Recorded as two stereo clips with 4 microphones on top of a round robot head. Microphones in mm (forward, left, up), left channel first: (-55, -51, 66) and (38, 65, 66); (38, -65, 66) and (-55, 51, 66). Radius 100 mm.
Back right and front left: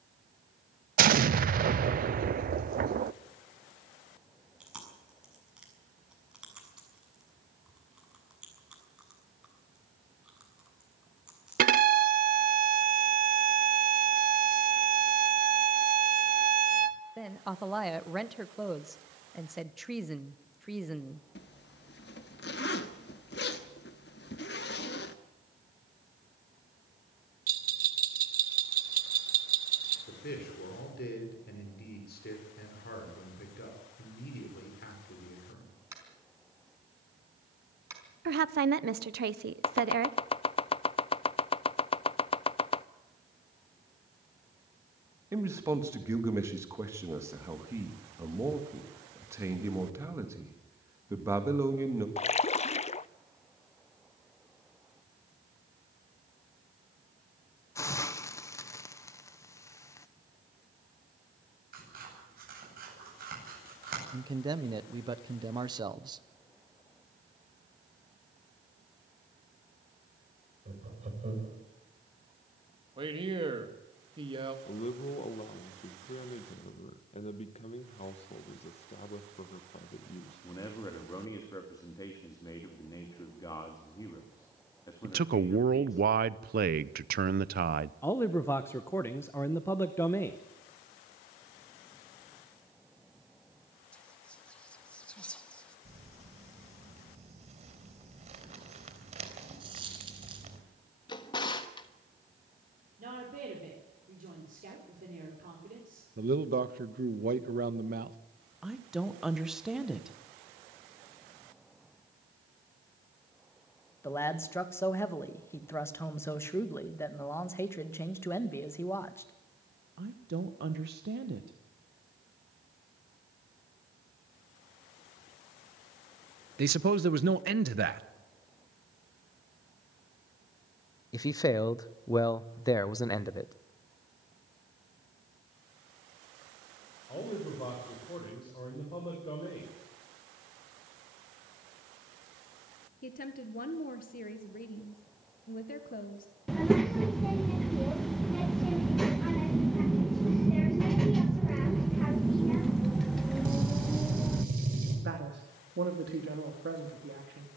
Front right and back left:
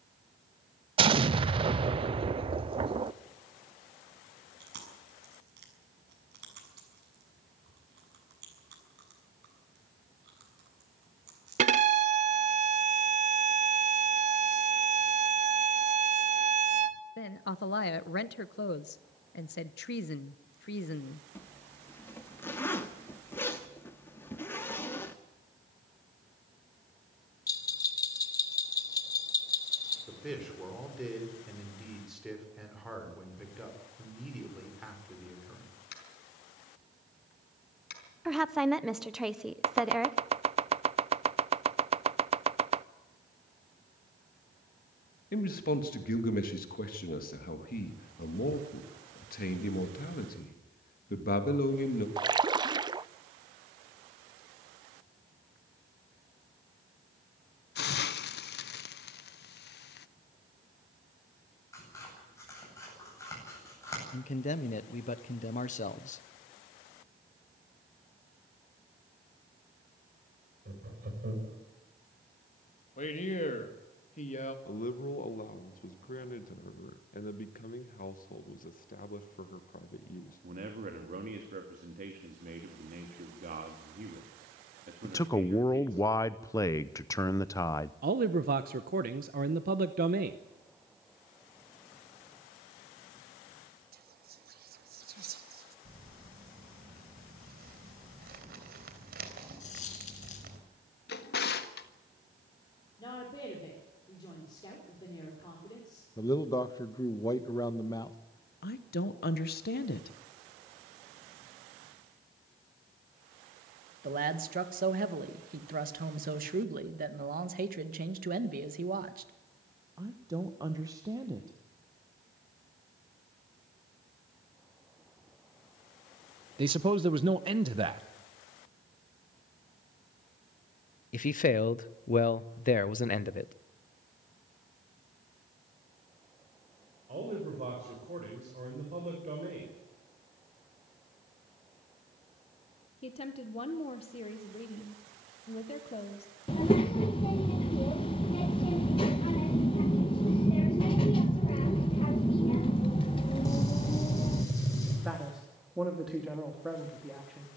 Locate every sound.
1.0 s an explosion: 75° left, 0.6 m
4.6 s chewing: 135° left, 7 m
11.6 s a violin: 85° left, 0.7 m
17.2 s a woman speaking: 40° right, 0.8 m
21.4 s a zipper: 125° right, 1.2 m
27.5 s a bell: 15° left, 1.4 m
30.1 s a man speaking: 145° right, 5.5 m
35.9 s tapping: 20° right, 4.5 m
38.2 s a woman speaking: 40° left, 0.9 m
39.6 s chopping: straight behind, 0.5 m
45.3 s a man speaking: 20° right, 2.5 m
52.2 s a splash: 170° right, 0.6 m
57.8 s a hiss: 55° right, 0.8 m
61.7 s scissors: 20° left, 10 m
64.1 s a man speaking: 10° right, 0.9 m
70.7 s laughter: 95° left, 7.5 m
73.0 s a man speaking: 10° right, 2.5 m
74.7 s a man speaking: 80° right, 2 m
80.4 s a man speaking: 165° left, 2.5 m
85.0 s a man speaking: 20° left, 0.6 m
88.0 s a man speaking: 155° left, 0.8 m
93.9 s whispering: 150° left, 1.5 m
95.8 s crumpling: 100° left, 3.5 m
99.6 s a dropped coin: 5° right, 3 m
101.1 s a drawer: 65° right, 1.5 m
103.0 s a woman speaking: 15° left, 4.5 m
106.2 s a man speaking: 20° left, 1.2 m
108.6 s a woman speaking: 35° right, 1.2 m
114.0 s a man speaking: 155° left, 1.8 m
120.0 s a woman speaking: 60° left, 1.3 m
126.6 s a man speaking: 70° left, 0.7 m
131.1 s a man speaking: 65° right, 0.6 m
137.1 s a man speaking: 170° left, 5 m
143.0 s a woman speaking: 100° right, 1.7 m
146.5 s a child speaking: 40° right, 0.6 m
153.4 s a gunshot: 20° left, 7.5 m
155.1 s a man speaking: 40° left, 2.5 m